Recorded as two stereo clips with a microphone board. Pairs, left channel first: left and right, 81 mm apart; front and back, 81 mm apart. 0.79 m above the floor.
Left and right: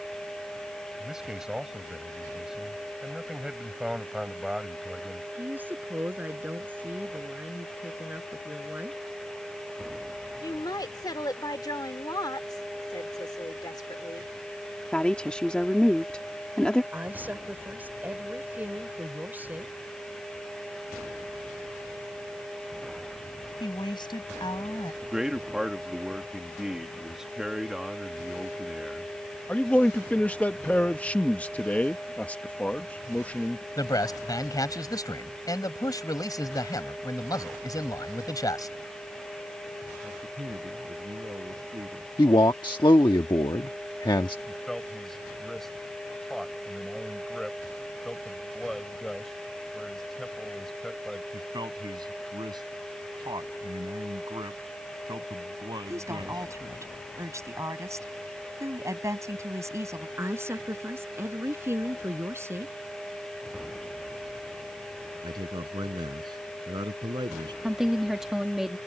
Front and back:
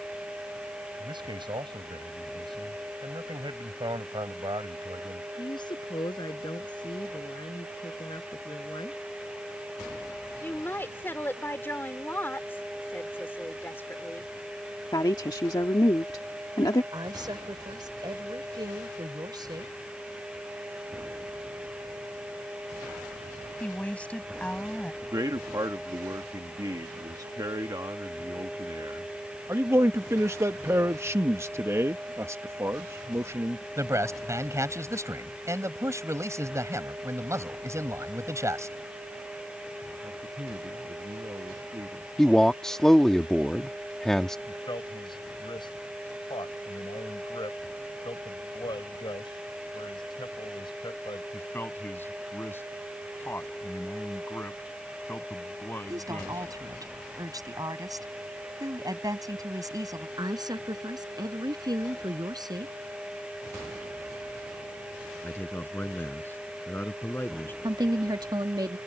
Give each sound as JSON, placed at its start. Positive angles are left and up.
{"t": 1.0, "sound": "a man speaking", "azimuth_deg": -175}
{"t": 5.3, "sound": "a woman speaking", "azimuth_deg": -25}
{"t": 10.4, "sound": "a woman speaking", "azimuth_deg": 60}
{"t": 14.9, "sound": "a woman speaking", "azimuth_deg": 15}
{"t": 16.9, "sound": "a woman speaking", "azimuth_deg": -155}
{"t": 23.6, "sound": "a woman speaking", "azimuth_deg": 75}
{"t": 25.0, "sound": "a man speaking", "azimuth_deg": -170}
{"t": 29.5, "sound": "a man speaking", "azimuth_deg": 150}
{"t": 33.8, "sound": "a man speaking", "azimuth_deg": 130}
{"t": 40.0, "sound": "a man speaking", "azimuth_deg": -135}
{"t": 42.2, "sound": "a man speaking", "azimuth_deg": 80}
{"t": 44.5, "sound": "a man speaking", "azimuth_deg": 5}
{"t": 51.3, "sound": "a man speaking", "azimuth_deg": -65}
{"t": 55.9, "sound": "a woman speaking", "azimuth_deg": -140}
{"t": 60.2, "sound": "a woman speaking", "azimuth_deg": -145}
{"t": 65.2, "sound": "a man speaking", "azimuth_deg": -65}
{"t": 67.6, "sound": "a woman speaking", "azimuth_deg": -175}